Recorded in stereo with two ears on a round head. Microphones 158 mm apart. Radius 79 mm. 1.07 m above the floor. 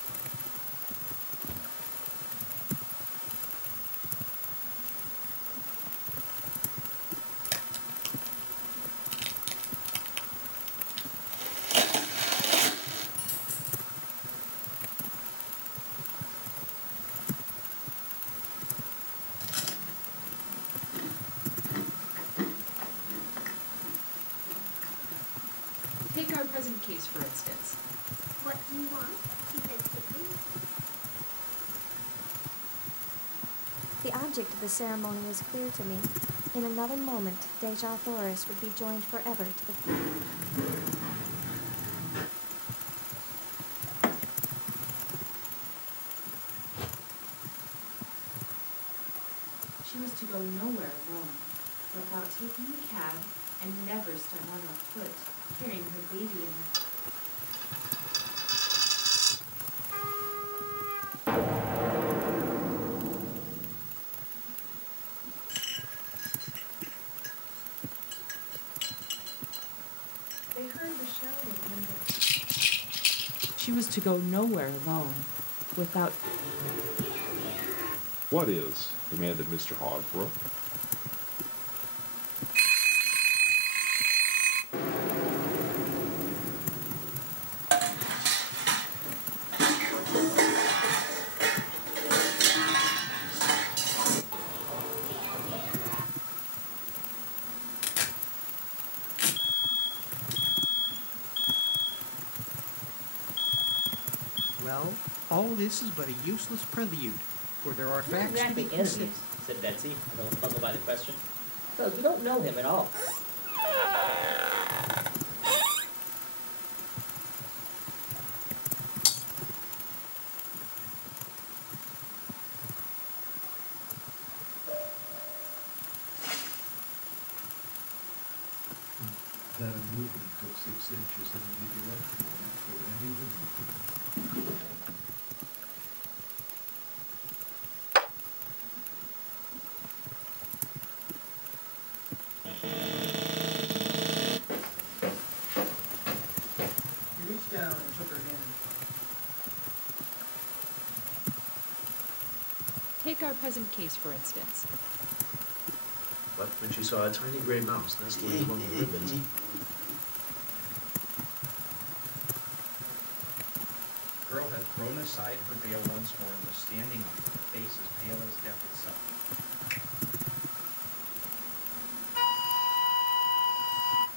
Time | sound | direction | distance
1.5 | a cupboard door | centre (ahead or behind) | 0.7 m
7.5 | a crack | 40° right (ahead or behind) | 1.6 m
13.2 | a dropped coin | 50° left (ahead or behind) | 2.5 m
19.4 | chewing | 75° left (ahead or behind) | 3.5 m
26.1 | a woman speaking | 75° left (ahead or behind) | 4 m
28.4 | a woman speaking | 85° left | 8 m
34.0 | a woman speaking | 20° left (ahead or behind) | 0.8 m
39.9 | running footsteps | 80° left | 7 m
44.0 | a thud | 50° left (ahead or behind) | 0.8 m
46.7 | a whoosh | 35° left (ahead or behind) | 0.8 m
49.8 | a woman speaking | 75° left (ahead or behind) | 6 m
56.7 | a dropped coin | 20° right (ahead or behind) | 1.5 m
59.9 | a trumpet | 80° left | 4.5 m
61.3 | an explosion | 10° right (ahead or behind) | 1.5 m
65.5 | a clink | 85° left | 4 m
70.5 | a woman speaking | 85° left | 9 m
72.0 | a rattle | 55° left (ahead or behind) | 3 m
73.6 | a woman speaking | 55° left (ahead or behind) | 1.0 m
76.2 | a bell | 75° left (ahead or behind) | 8 m
78.3 | a man speaking | 10° left (ahead or behind) | 0.7 m
82.5 | a phone ringing | 50° right (ahead or behind) | 0.7 m
84.7 | an explosion | 55° left (ahead or behind) | 1.3 m
87.7 | dishes clattering | 65° right (ahead or behind) | 1.0 m
94.3 | a bell | 30° right (ahead or behind) | 1.4 m
97.8 | tearing paper | 75° left (ahead or behind) | 3 m
99.4 | a fire alarm | 75° left (ahead or behind) | 5.5 m
104.6 | a man speaking | 75° left (ahead or behind) | 0.8 m
108.1 | a man speaking | 55° right (ahead or behind) | 3 m
112.9 | a squeak | 25° right (ahead or behind) | 0.5 m
119.0 | breaking glass | 35° left (ahead or behind) | 0.6 m
124.7 | a piano | 75° left (ahead or behind) | 7 m
126.1 | a whoosh | 15° left (ahead or behind) | 1.6 m
129.0 | a man speaking | 80° left | 5 m
134.2 | a drawer | 80° left | 0.6 m
137.9 | a clap | 55° right (ahead or behind) | 1.2 m
142.4 | a cupboard door | 40° right (ahead or behind) | 0.6 m
144.5 | footsteps | 75° left (ahead or behind) | 5.5 m
147.2 | a man speaking | 75° left (ahead or behind) | 5.5 m
153.0 | a woman speaking | 35° left (ahead or behind) | 0.7 m
156.4 | a man speaking | 80° left | 4 m
158.1 | laughter | 75° left (ahead or behind) | 8 m
164.3 | a man speaking | 85° left | 6.5 m
169.7 | a finger snap | 85° left | 9 m
172.2 | a flute | 45° left (ahead or behind) | 0.9 m